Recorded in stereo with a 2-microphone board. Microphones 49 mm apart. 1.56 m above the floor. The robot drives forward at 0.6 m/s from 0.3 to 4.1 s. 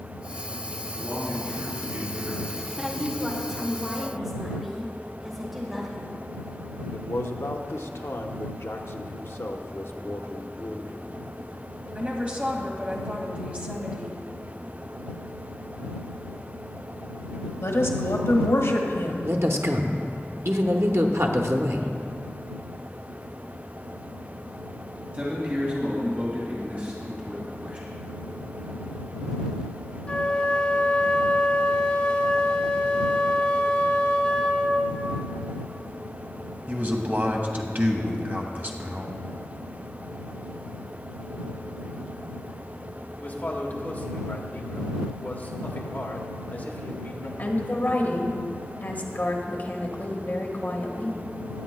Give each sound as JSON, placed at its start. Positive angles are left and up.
{"t": 1.0, "sound": "a man speaking", "side_deg": -65, "distance_m": 4.0}
{"t": 2.8, "sound": "a woman speaking", "side_deg": -10, "distance_m": 0.9}
{"t": 6.9, "sound": "a man speaking", "side_deg": 65, "distance_m": 0.9}
{"t": 11.9, "sound": "a woman speaking", "side_deg": -30, "distance_m": 1.8}
{"t": 17.6, "sound": "a woman speaking", "side_deg": 80, "distance_m": 1.5}
{"t": 19.2, "sound": "a man speaking", "side_deg": -70, "distance_m": 0.9}
{"t": 25.1, "sound": "a man speaking", "side_deg": -35, "distance_m": 2.0}
{"t": 30.1, "sound": "a flute", "side_deg": 20, "distance_m": 0.8}
{"t": 36.7, "sound": "a man speaking", "side_deg": -40, "distance_m": 1.4}
{"t": 43.2, "sound": "a man speaking", "side_deg": 40, "distance_m": 1.6}
{"t": 47.4, "sound": "a woman speaking", "side_deg": 40, "distance_m": 1.4}